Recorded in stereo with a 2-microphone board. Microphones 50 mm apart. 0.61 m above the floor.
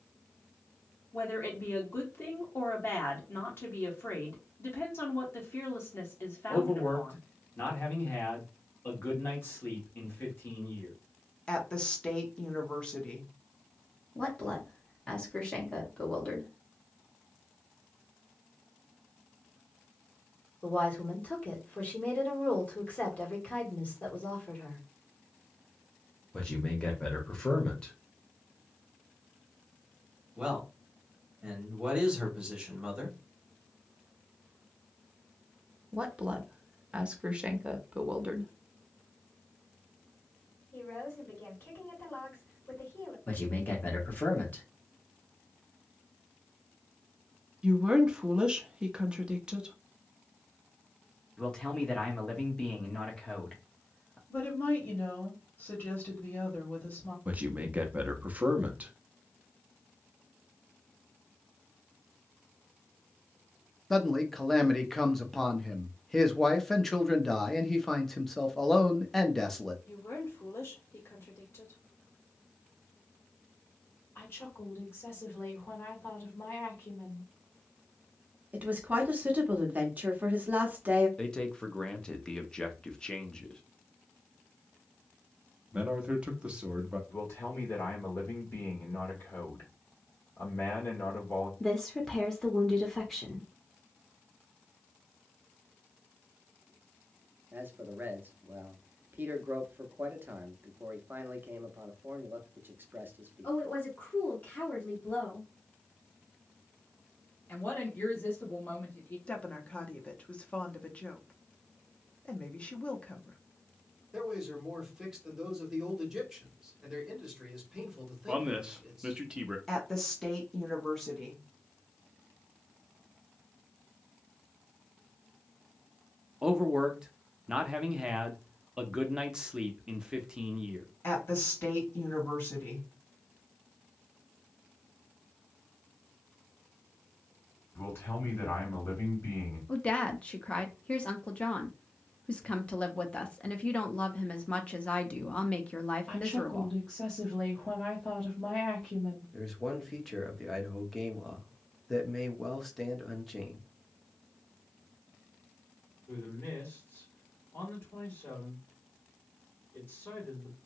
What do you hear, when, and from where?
1.1 s a woman speaking: 55° left (ahead or behind), 1.3 m
6.5 s a man speaking: 50° left (ahead or behind), 1.6 m
11.5 s a woman speaking: 25° left (ahead or behind), 0.8 m
14.2 s a woman speaking: 25° left (ahead or behind), 1.2 m
20.6 s a woman speaking: 30° left (ahead or behind), 1.6 m
26.3 s a man speaking: 20° left (ahead or behind), 0.8 m
30.4 s a man speaking: 10° right (ahead or behind), 1.5 m
35.9 s a woman speaking: 20° right (ahead or behind), 0.6 m
40.7 s a woman speaking: 55° left (ahead or behind), 2.5 m
43.3 s a man speaking: 40° left (ahead or behind), 1.3 m
47.6 s a woman speaking: 15° right (ahead or behind), 0.6 m
51.4 s a man speaking: 20° left (ahead or behind), 1.0 m
54.3 s a woman speaking: 40° left (ahead or behind), 1.5 m
57.2 s a man speaking: 30° right (ahead or behind), 0.6 m
63.9 s a man speaking: 10° left (ahead or behind), 0.6 m
69.9 s a woman speaking: 65° left (ahead or behind), 1.6 m
74.2 s a woman speaking: 60° left (ahead or behind), 1.8 m
78.5 s a woman speaking: 30° right (ahead or behind), 0.9 m
81.2 s a man speaking: 20° left (ahead or behind), 0.6 m
85.7 s a man speaking: 20° right (ahead or behind), 0.6 m
87.1 s a man speaking: 60° left (ahead or behind), 1.4 m
91.6 s a woman speaking: 15° left (ahead or behind), 0.7 m
97.5 s a man speaking: 40° right (ahead or behind), 0.6 m
103.4 s a woman speaking: 40° left (ahead or behind), 1.2 m
107.5 s a woman speaking: 40° left (ahead or behind), 1.4 m
109.3 s a woman speaking: 25° left (ahead or behind), 0.6 m
114.1 s a man speaking: 5° right (ahead or behind), 1.6 m
118.3 s a man speaking: 15° right (ahead or behind), 0.6 m
119.7 s a woman speaking: 10° left (ahead or behind), 0.7 m
126.4 s a man speaking: 15° right (ahead or behind), 0.6 m
131.0 s a woman speaking: 55° left (ahead or behind), 2.5 m
137.8 s a man speaking: 55° left (ahead or behind), 2.5 m
139.7 s a woman speaking: 30° left (ahead or behind), 0.6 m
146.1 s a woman speaking: 15° left (ahead or behind), 1.0 m
149.3 s a man speaking: 10° left (ahead or behind), 0.7 m
156.1 s a man speaking: 45° left (ahead or behind), 1.9 m